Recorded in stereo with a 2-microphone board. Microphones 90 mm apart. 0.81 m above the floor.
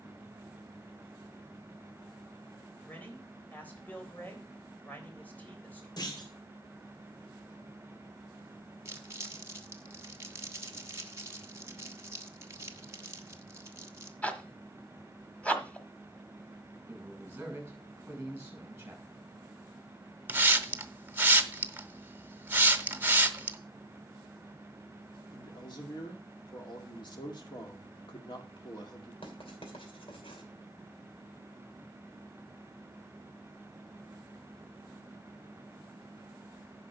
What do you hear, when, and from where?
2.9 s a man speaking: 20° left (ahead or behind), 3.5 m
6.0 s a clunk: 50° left (ahead or behind), 4 m
8.8 s crumpling: 30° right (ahead or behind), 1.2 m
14.2 s a zipper: 15° left (ahead or behind), 1.4 m
16.9 s a man speaking: 20° right (ahead or behind), 5.5 m
20.3 s a hiss: 20° right (ahead or behind), 0.9 m
25.3 s a man speaking: 55° left (ahead or behind), 2 m
29.2 s writing: 75° left (ahead or behind), 2.5 m